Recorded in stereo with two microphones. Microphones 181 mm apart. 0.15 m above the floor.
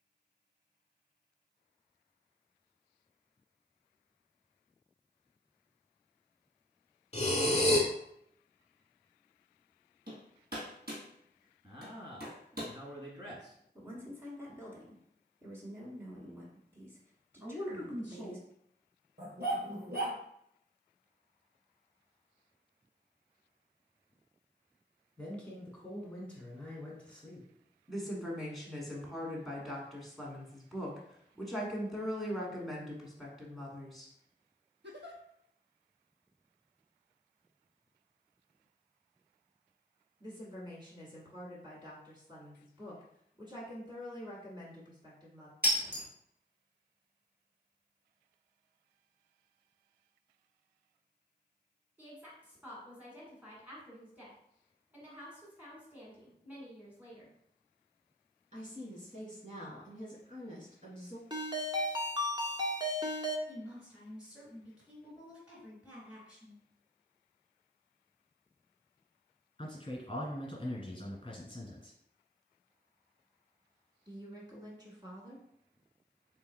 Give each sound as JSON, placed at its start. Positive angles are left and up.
{"t": 7.1, "sound": "breathing", "side_deg": 35, "distance_m": 0.6}
{"t": 10.1, "sound": "hammering", "side_deg": -60, "distance_m": 2.5}
{"t": 11.6, "sound": "a man speaking", "side_deg": -25, "distance_m": 1.5}
{"t": 13.8, "sound": "a woman speaking", "side_deg": -15, "distance_m": 1.3}
{"t": 17.4, "sound": "a man speaking", "side_deg": -20, "distance_m": 1.4}
{"t": 19.2, "sound": "a dog barking", "side_deg": -65, "distance_m": 1.2}
{"t": 25.2, "sound": "a man speaking", "side_deg": 5, "distance_m": 1.1}
{"t": 27.9, "sound": "a woman speaking", "side_deg": 0, "distance_m": 1.1}
{"t": 34.8, "sound": "a giggle", "side_deg": -75, "distance_m": 1.0}
{"t": 40.2, "sound": "a woman speaking", "side_deg": -25, "distance_m": 1.6}
{"t": 45.6, "sound": "breaking glass", "side_deg": -65, "distance_m": 1.3}
{"t": 52.0, "sound": "a woman speaking", "side_deg": -10, "distance_m": 1.5}
{"t": 58.5, "sound": "a woman speaking", "side_deg": -40, "distance_m": 2.0}
{"t": 61.3, "sound": "a ringtone", "side_deg": -25, "distance_m": 0.5}
{"t": 63.5, "sound": "a woman speaking", "side_deg": -5, "distance_m": 2.0}
{"t": 69.6, "sound": "a man speaking", "side_deg": 25, "distance_m": 1.6}
{"t": 74.0, "sound": "a woman speaking", "side_deg": -25, "distance_m": 1.2}